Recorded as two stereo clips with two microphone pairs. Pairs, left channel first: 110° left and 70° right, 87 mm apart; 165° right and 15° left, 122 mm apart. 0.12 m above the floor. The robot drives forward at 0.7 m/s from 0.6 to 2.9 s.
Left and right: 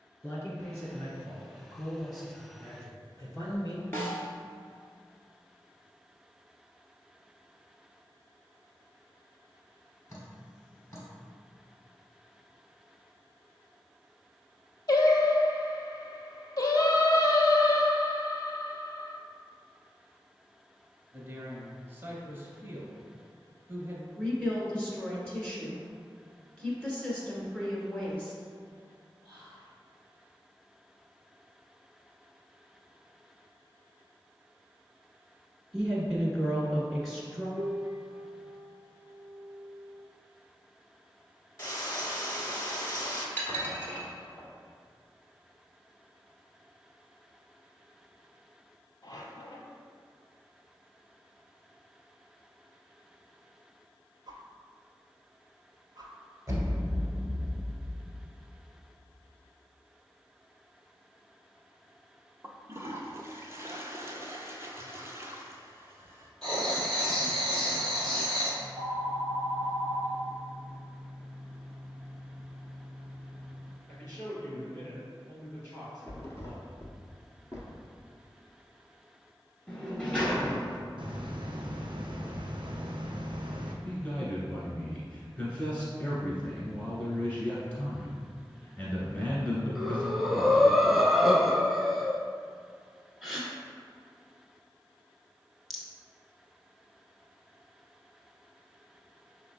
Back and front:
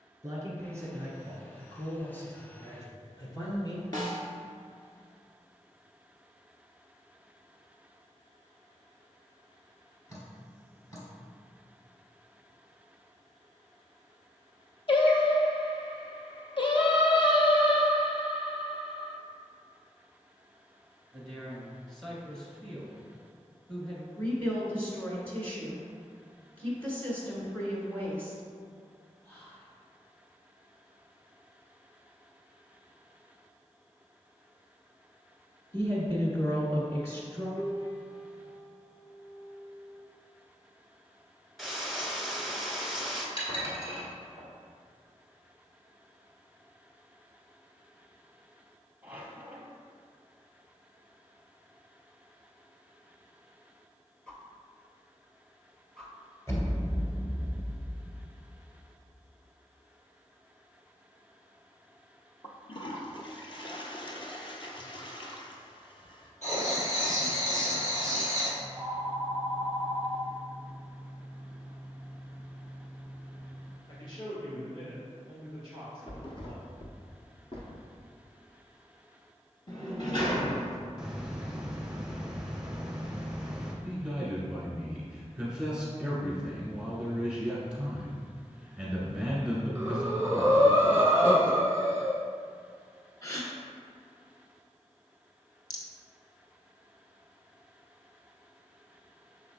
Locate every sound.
0.2 s a man speaking: 55° left, 1.3 m; by 3.8 s 150° left, 1.6 m
3.9 s a snare drum: 160° left, 0.8 m
10.1 s dripping: 150° left, 1.6 m
14.9 s singing: 155° left, 0.5 m
21.1 s a man speaking: 90° right, 1.1 m
24.2 s a woman speaking: 150° left, 1.3 m
29.2 s whispering: 130° right, 1.3 m
35.7 s a woman speaking: 160° right, 1.3 m
37.6 s a piano: 120° right, 0.6 m
41.6 s frying: 105° left, 1.0 m
43.4 s dishes clattering: 170° left, 1.4 m
49.0 s a squeak: 85° left, 0.8 m
54.3 s a whoosh: 90° right, 0.8 m
56.5 s an explosion: 110° right, 1.3 m
62.4 s a toilet flushing: 125° right, 0.6 m
66.4 s writing: 165° right, 1.8 m
68.6 s a phone ringing: 85° left, 1.1 m
73.9 s a man speaking: 170° left, 2.0 m
76.1 s a thud: 165° left, 0.7 m
79.7 s a sliding door: 175° right, 1.0 m
81.0 s a hiss: 75° right, 1.0 m
83.8 s a man speaking: 85° left, 1.3 m
89.8 s breathing: 20° left, 0.7 m
93.2 s a gasp: 160° right, 1.0 m
95.7 s a rattle: 160° right, 0.5 m